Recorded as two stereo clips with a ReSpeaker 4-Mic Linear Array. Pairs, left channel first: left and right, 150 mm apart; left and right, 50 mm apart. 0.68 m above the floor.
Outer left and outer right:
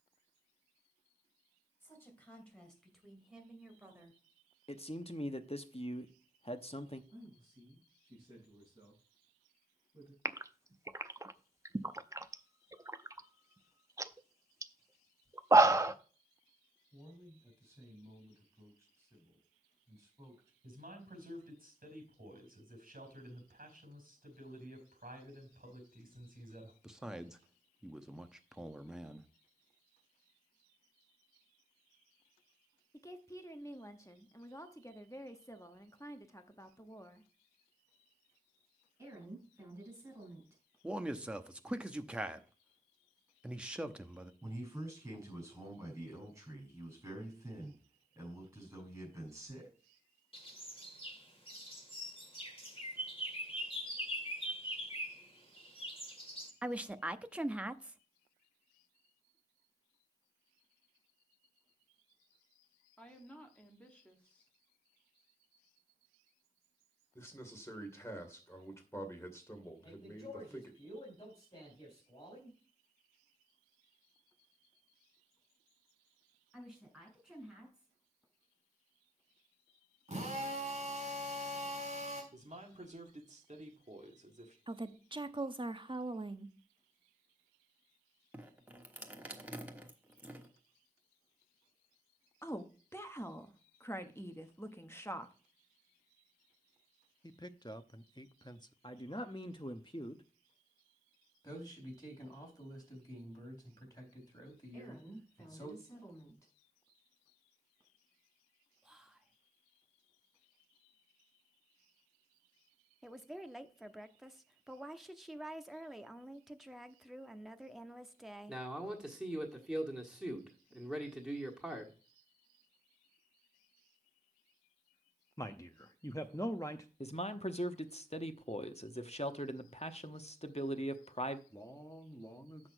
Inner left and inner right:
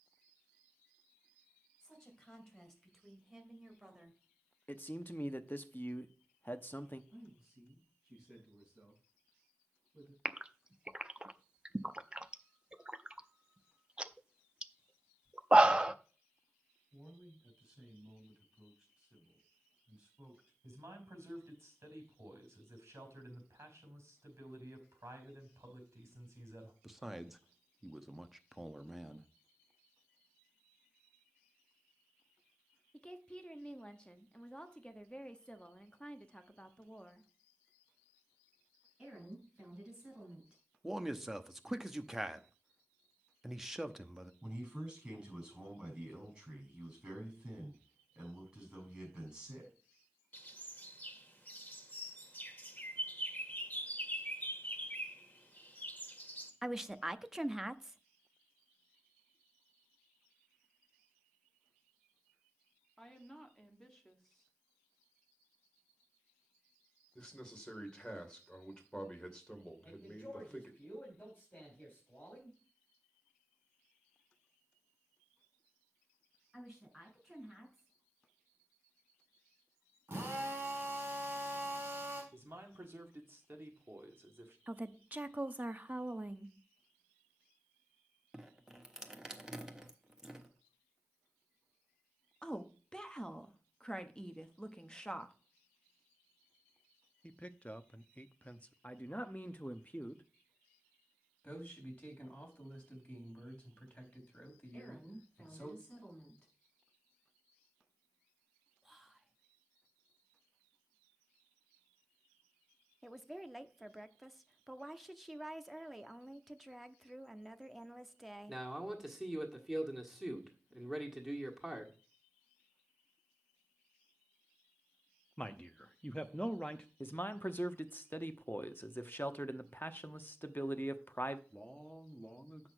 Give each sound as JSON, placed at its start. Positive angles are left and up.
{"t": 1.8, "sound": "a woman speaking", "side_deg": 15, "distance_m": 3.0}
{"t": 4.7, "sound": "a man speaking", "side_deg": 45, "distance_m": 0.7}
{"t": 7.1, "sound": "a man speaking", "side_deg": -25, "distance_m": 5.0}
{"t": 10.2, "sound": "a gasp", "side_deg": -20, "distance_m": 0.5}
{"t": 16.9, "sound": "a man speaking", "side_deg": -20, "distance_m": 4.5}
{"t": 20.6, "sound": "a man speaking", "side_deg": -80, "distance_m": 4.5}
{"t": 26.8, "sound": "a man speaking", "side_deg": -5, "distance_m": 0.8}
{"t": 32.9, "sound": "a woman speaking", "side_deg": 20, "distance_m": 0.8}
{"t": 39.0, "sound": "a woman speaking", "side_deg": -15, "distance_m": 6.5}
{"t": 40.8, "sound": "a man speaking", "side_deg": -5, "distance_m": 0.8}
{"t": 44.4, "sound": "a man speaking", "side_deg": -20, "distance_m": 6.5}
{"t": 50.3, "sound": "a bird", "side_deg": 40, "distance_m": 1.2}
{"t": 56.6, "sound": "a woman speaking", "side_deg": -10, "distance_m": 0.6}
{"t": 63.0, "sound": "a woman speaking", "side_deg": 10, "distance_m": 1.7}
{"t": 67.2, "sound": "a man speaking", "side_deg": 20, "distance_m": 2.5}
{"t": 69.8, "sound": "a man speaking", "side_deg": 30, "distance_m": 4.5}
{"t": 76.5, "sound": "a woman speaking", "side_deg": -5, "distance_m": 6.5}
{"t": 80.1, "sound": "a drill", "side_deg": -50, "distance_m": 3.5}
{"t": 82.3, "sound": "a man speaking", "side_deg": -55, "distance_m": 1.9}
{"t": 84.7, "sound": "a woman speaking", "side_deg": -35, "distance_m": 0.7}
{"t": 88.3, "sound": "dripping", "side_deg": -10, "distance_m": 1.2}
{"t": 92.4, "sound": "a woman speaking", "side_deg": 15, "distance_m": 0.9}
{"t": 97.2, "sound": "a man speaking", "side_deg": 30, "distance_m": 0.6}
{"t": 98.8, "sound": "a man speaking", "side_deg": 35, "distance_m": 0.6}
{"t": 101.4, "sound": "a man speaking", "side_deg": 25, "distance_m": 3.5}
{"t": 104.7, "sound": "a woman speaking", "side_deg": 20, "distance_m": 5.0}
{"t": 108.8, "sound": "whispering", "side_deg": -5, "distance_m": 0.8}
{"t": 113.0, "sound": "a woman speaking", "side_deg": 0, "distance_m": 0.9}
{"t": 118.5, "sound": "a man speaking", "side_deg": -5, "distance_m": 1.5}
{"t": 125.4, "sound": "a man speaking", "side_deg": 20, "distance_m": 0.5}
{"t": 127.0, "sound": "a man speaking", "side_deg": 45, "distance_m": 0.8}
{"t": 131.5, "sound": "a man speaking", "side_deg": 20, "distance_m": 1.4}